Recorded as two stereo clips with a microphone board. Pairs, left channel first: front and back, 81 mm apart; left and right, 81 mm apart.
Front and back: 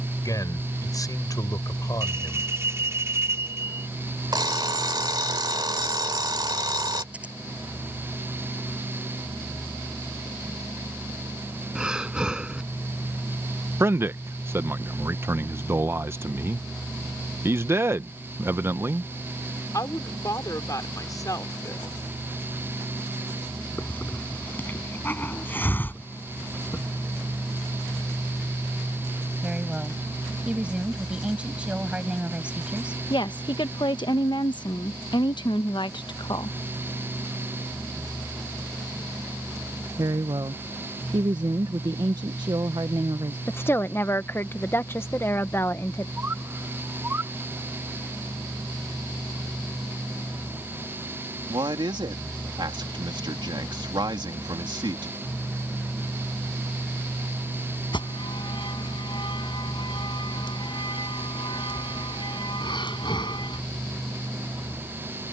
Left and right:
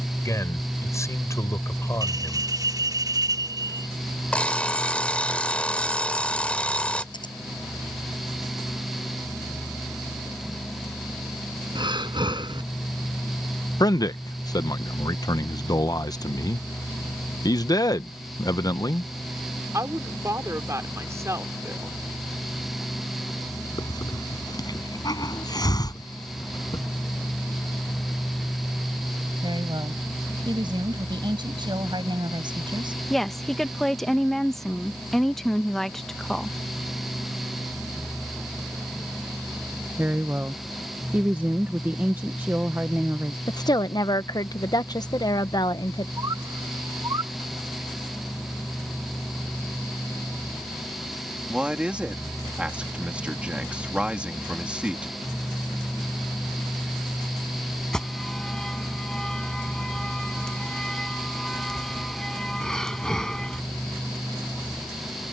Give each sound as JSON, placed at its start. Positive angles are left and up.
{"t": 0.2, "sound": "a man speaking", "azimuth_deg": 40}
{"t": 2.0, "sound": "a bell", "azimuth_deg": -125}
{"t": 4.3, "sound": "an alarm clock", "azimuth_deg": 165}
{"t": 7.1, "sound": "scissors", "azimuth_deg": 105}
{"t": 11.8, "sound": "breathing", "azimuth_deg": -100}
{"t": 13.8, "sound": "a man speaking", "azimuth_deg": 125}
{"t": 19.7, "sound": "a woman speaking", "azimuth_deg": -40}
{"t": 23.8, "sound": "a hiss", "azimuth_deg": 65}
{"t": 29.4, "sound": "a woman speaking", "azimuth_deg": -105}
{"t": 33.1, "sound": "a woman speaking", "azimuth_deg": 5}
{"t": 40.0, "sound": "a woman speaking", "azimuth_deg": -155}
{"t": 43.5, "sound": "a woman speaking", "azimuth_deg": 60}
{"t": 46.2, "sound": "a bird", "azimuth_deg": -120}
{"t": 51.5, "sound": "a man speaking", "azimuth_deg": -165}
{"t": 57.9, "sound": "an alarm", "azimuth_deg": 5}
{"t": 62.6, "sound": "breathing", "azimuth_deg": 5}